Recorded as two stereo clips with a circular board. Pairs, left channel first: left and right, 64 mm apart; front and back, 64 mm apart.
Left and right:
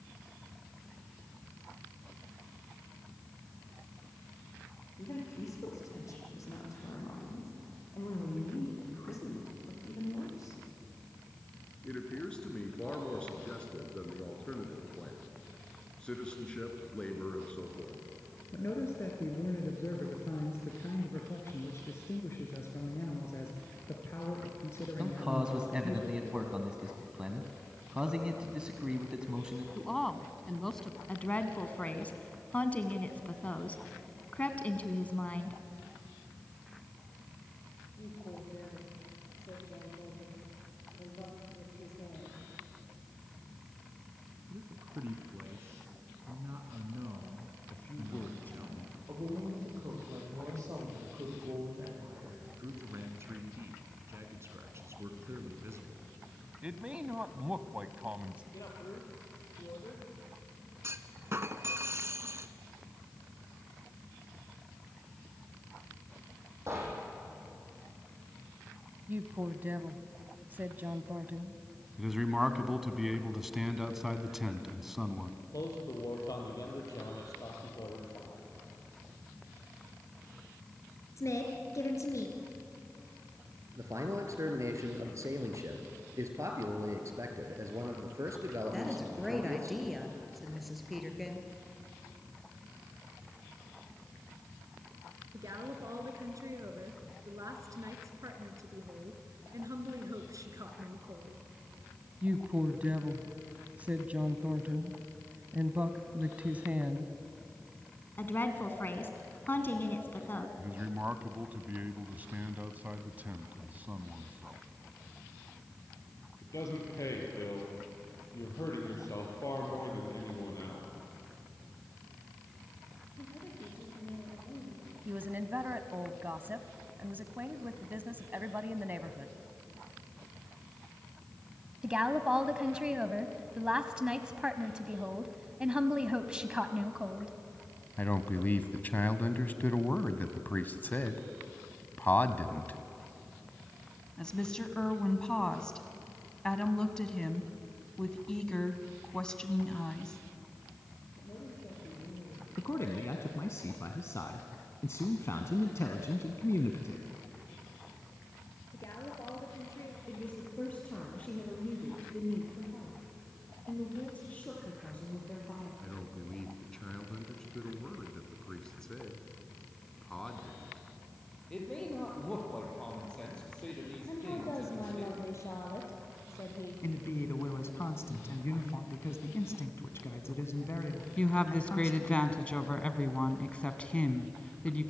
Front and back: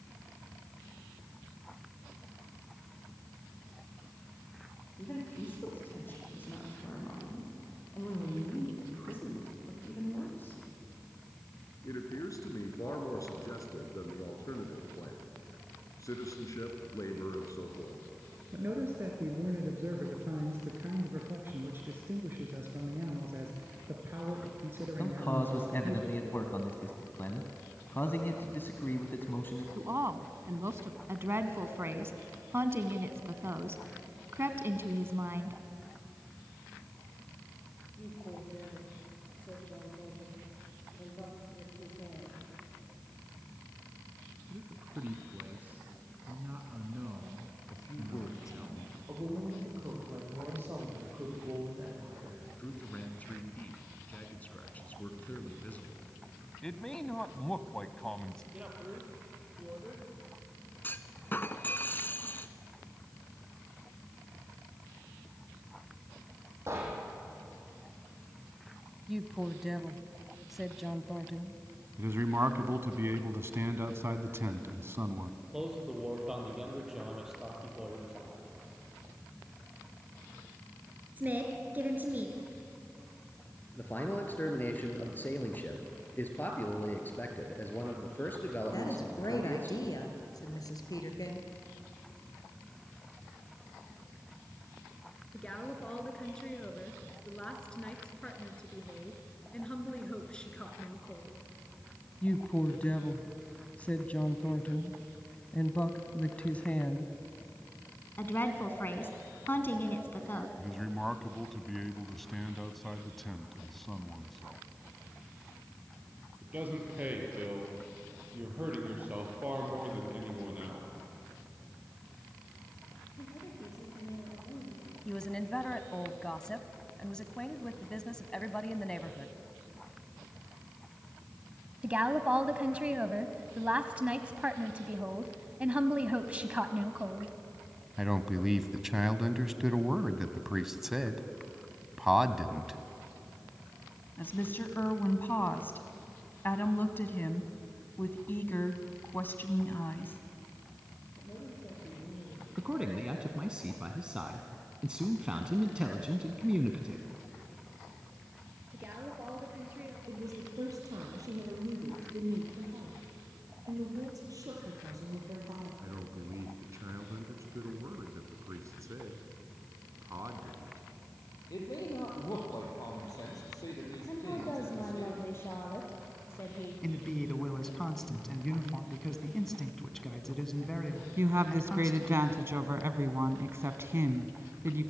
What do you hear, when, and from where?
5.0 s a woman speaking: 60° left, 7.5 m
11.8 s a man speaking: 20° left, 3.5 m
18.5 s a man speaking: 130° left, 3 m
25.0 s a man speaking: 25° right, 1.8 m
29.8 s a woman speaking: 170° left, 1.4 m
31.1 s a woman speaking: 145° left, 2.0 m
38.0 s a woman speaking: 60° left, 7 m
44.5 s a man speaking: 125° right, 2 m
47.7 s a man speaking: 30° left, 3.5 m
49.1 s a woman speaking: 125° right, 8.5 m
52.6 s a man speaking: 60° right, 2.5 m
56.6 s a man speaking: 60° right, 1.0 m
58.5 s a woman speaking: 110° left, 5 m
60.8 s a clunk: 55° right, 1.0 m
66.7 s knocking: 135° right, 5.5 m
69.1 s a woman speaking: 95° right, 1.2 m
72.0 s a man speaking: 175° right, 1.7 m
75.4 s a man speaking: 100° left, 6.5 m
81.2 s a woman speaking: 120° left, 3.5 m
83.8 s a man speaking: 60° right, 4 m
88.7 s a woman speaking: straight ahead, 4 m
95.3 s a woman speaking: 75° right, 3 m
102.2 s a woman speaking: 45° right, 1.2 m
108.2 s a woman speaking: 45° left, 2.5 m
110.6 s a man speaking: 85° right, 1.2 m
116.4 s a man speaking: 115° left, 5.5 m
123.2 s a woman speaking: 30° left, 5.5 m
125.0 s a woman speaking: 65° right, 1.2 m
131.8 s a woman speaking: 145° right, 1.2 m
138.0 s a man speaking: 100° left, 1.3 m
144.2 s a woman speaking: 20° left, 1.7 m
151.2 s a man speaking: 55° left, 5.5 m
152.6 s a man speaking: 110° left, 1.5 m
158.7 s a woman speaking: 120° left, 3.5 m
160.1 s a woman speaking: 155° left, 4.5 m
165.8 s a man speaking: 165° left, 2.5 m
171.5 s a man speaking: 15° left, 6.5 m
174.1 s a woman speaking: 50° left, 4.5 m
176.8 s a man speaking: 80° left, 2 m
181.2 s a woman speaking: 150° left, 1.6 m